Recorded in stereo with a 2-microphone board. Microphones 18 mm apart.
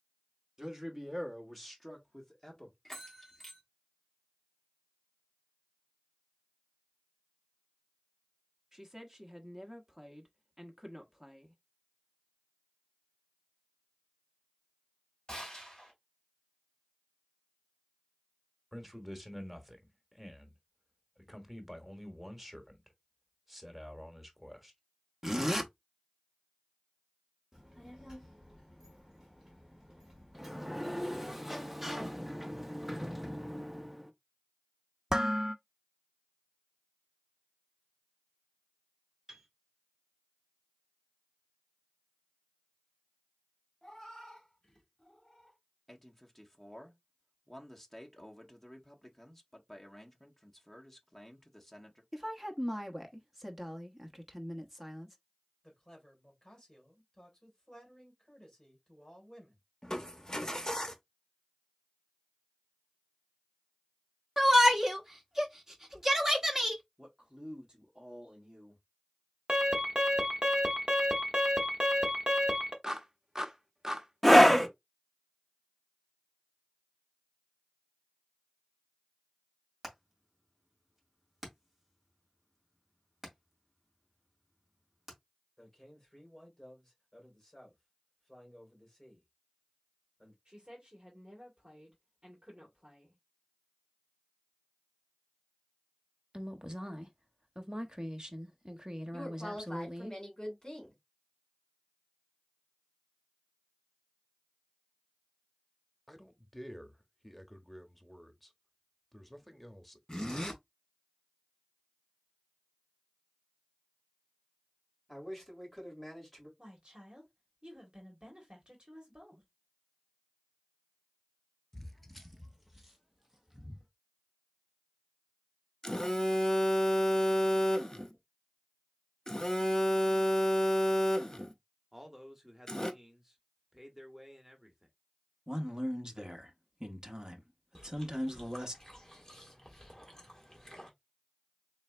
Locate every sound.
0.6 s a man speaking: 30° right (ahead or behind), 1.3 m; by 2.8 s 10° left (ahead or behind), 1.7 m
2.9 s a bell: 10° left (ahead or behind), 1.1 m
8.7 s a woman speaking: 20° right (ahead or behind), 0.7 m
15.3 s a gunshot: 35° left (ahead or behind), 3 m
18.7 s a man speaking: 10° right (ahead or behind), 1.1 m
25.2 s a zipper: 30° right (ahead or behind), 0.7 m
27.5 s a child speaking: 30° right (ahead or behind), 1.4 m
30.3 s a sliding door: 15° right (ahead or behind), 0.6 m
35.1 s dishes clattering: 35° right (ahead or behind), 0.6 m
39.3 s a piano: 30° right (ahead or behind), 2 m
43.8 s a cat meowing: 20° left (ahead or behind), 1.6 m
45.9 s a man speaking: 5° left (ahead or behind), 1.1 m
52.1 s a woman speaking: 10° right (ahead or behind), 0.8 m
55.6 s a man speaking: 25° left (ahead or behind), 2.5 m
59.8 s crushing: 30° left (ahead or behind), 0.9 m
64.4 s a shout: 25° right (ahead or behind), 1.3 m
67.0 s a man speaking: 35° right (ahead or behind), 1.6 m
69.5 s an alarm: 55° right (ahead or behind), 1.1 m
72.8 s a clap: 30° right (ahead or behind), 0.7 m
74.2 s a scream: centre (ahead or behind), 0.9 m
79.8 s hammering: 20° right (ahead or behind), 2.5 m
85.6 s a man speaking: 20° left (ahead or behind), 2.5 m
90.5 s a woman speaking: 45° right (ahead or behind), 1.8 m
96.3 s a woman speaking: 40° right (ahead or behind), 0.8 m
99.1 s a woman speaking: 35° left (ahead or behind), 3 m
106.1 s a man speaking: 5° left (ahead or behind), 0.8 m
110.1 s a zipper: 40° left (ahead or behind), 2.5 m
115.1 s a man speaking: 5° left (ahead or behind), 3.5 m
116.6 s a woman speaking: 50° right (ahead or behind), 1.7 m
121.7 s footsteps: 15° left (ahead or behind), 0.6 m; by 123.9 s 20° right (ahead or behind), 1.8 m
125.8 s a phone buzzing: 30° left (ahead or behind), 0.8 m
131.9 s a man speaking: 15° right (ahead or behind), 0.9 m
135.5 s a man speaking: 40° right (ahead or behind), 0.8 m
137.8 s chewing: 25° left (ahead or behind), 1.5 m